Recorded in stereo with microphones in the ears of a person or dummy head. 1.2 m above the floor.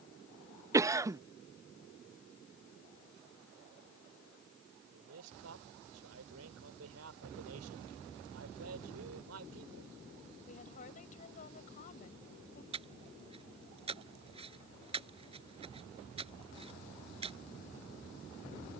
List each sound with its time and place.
0.7 s a cough: 15° right (ahead or behind)
4.9 s a man speaking: 85° right
10.5 s a woman speaking: 45° left (ahead or behind)
12.7 s breathing: 35° right (ahead or behind)